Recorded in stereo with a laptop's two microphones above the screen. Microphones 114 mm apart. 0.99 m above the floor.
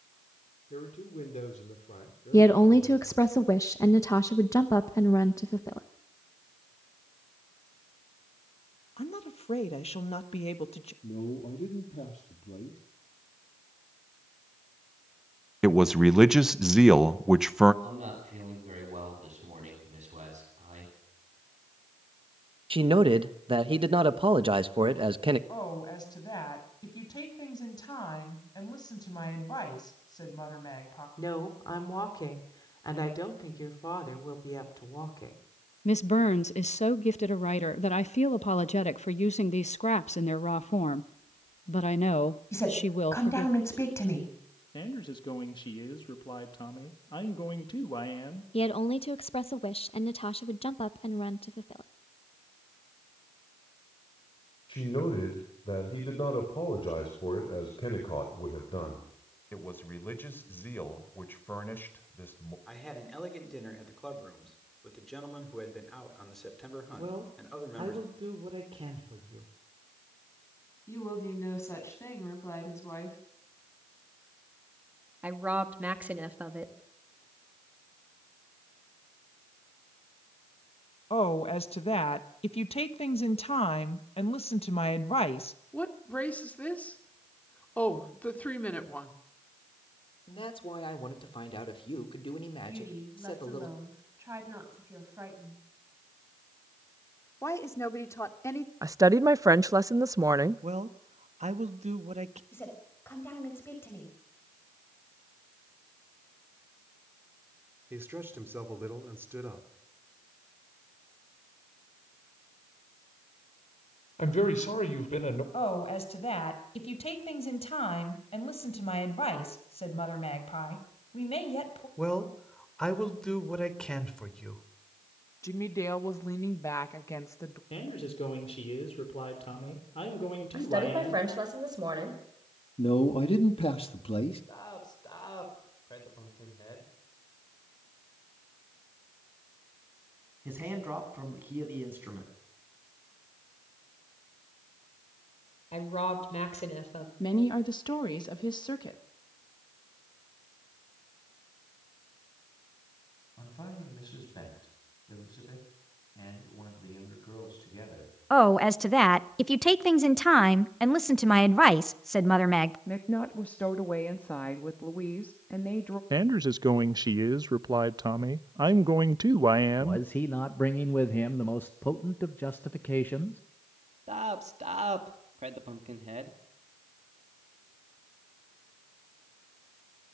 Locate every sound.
0.7 s a man speaking: 80° left, 3 m
2.3 s a woman speaking: 25° left (ahead or behind), 0.8 m
9.0 s a woman speaking: 60° left (ahead or behind), 1.4 m
11.0 s a man speaking: 75° left (ahead or behind), 2 m
15.6 s a man speaking: 5° right (ahead or behind), 0.7 m
17.8 s a man speaking: 80° right, 10 m
22.7 s a man speaking: 45° right (ahead or behind), 1.2 m
25.5 s a woman speaking: 35° left (ahead or behind), 7.5 m
31.2 s a woman speaking: 35° left (ahead or behind), 3 m
35.9 s a woman speaking: 70° left (ahead or behind), 0.7 m
42.5 s a woman speaking: 25° left (ahead or behind), 7 m
44.7 s a man speaking: 40° left (ahead or behind), 1.6 m
48.5 s a woman speaking: 55° left (ahead or behind), 0.9 m
54.7 s a man speaking: 45° left (ahead or behind), 5 m
59.5 s a man speaking: 15° left (ahead or behind), 4.5 m
62.7 s a man speaking: centre (ahead or behind), 4 m
67.0 s a man speaking: 50° right (ahead or behind), 3 m
70.9 s a woman speaking: 25° left (ahead or behind), 9.5 m
75.2 s a woman speaking: 15° right (ahead or behind), 1.4 m
81.1 s a woman speaking: 55° left (ahead or behind), 1.4 m
85.7 s a woman speaking: 15° left (ahead or behind), 3 m
90.3 s a man speaking: 45° left (ahead or behind), 3.5 m
92.7 s a woman speaking: 25° right (ahead or behind), 7 m
97.4 s a woman speaking: 25° left (ahead or behind), 2 m
98.8 s a woman speaking: 30° right (ahead or behind), 0.6 m
100.6 s a man speaking: 70° right (ahead or behind), 1.2 m
102.5 s a woman speaking: 20° left (ahead or behind), 5.5 m
107.9 s a man speaking: 20° right (ahead or behind), 2 m
114.2 s a man speaking: 85° left, 3.5 m
115.5 s a woman speaking: 60° left (ahead or behind), 4.5 m
122.0 s a man speaking: 5° left (ahead or behind), 3.5 m
125.4 s a woman speaking: 25° left (ahead or behind), 1.2 m
127.7 s a man speaking: 55° left (ahead or behind), 3.5 m
130.5 s a woman speaking: 35° right (ahead or behind), 5.5 m
132.8 s a man speaking: 55° left (ahead or behind), 1.8 m
134.5 s a man speaking: 35° left (ahead or behind), 5 m
140.4 s a man speaking: 15° right (ahead or behind), 8.5 m
145.7 s a woman speaking: 70° left (ahead or behind), 4 m
147.2 s a woman speaking: 40° left (ahead or behind), 1.4 m
153.4 s a man speaking: 35° left (ahead or behind), 8 m
158.3 s a woman speaking: centre (ahead or behind), 0.7 m
162.9 s a woman speaking: 15° left (ahead or behind), 1.5 m
166.1 s a man speaking: 35° right (ahead or behind), 0.6 m
169.8 s a man speaking: 15° left (ahead or behind), 1.1 m
174.1 s a man speaking: 70° right (ahead or behind), 2 m